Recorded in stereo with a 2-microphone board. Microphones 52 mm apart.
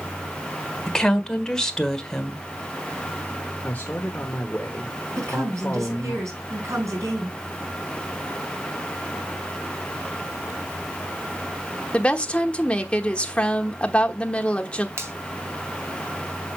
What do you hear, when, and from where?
0.9 s a woman speaking: 15° left (ahead or behind), 1.5 m
3.6 s a man speaking: 35° left (ahead or behind), 1.3 m
5.2 s a woman speaking: 75° right (ahead or behind), 6 m
11.9 s a woman speaking: 20° left (ahead or behind), 1.1 m
15.0 s a finger snap: 60° right (ahead or behind), 2.5 m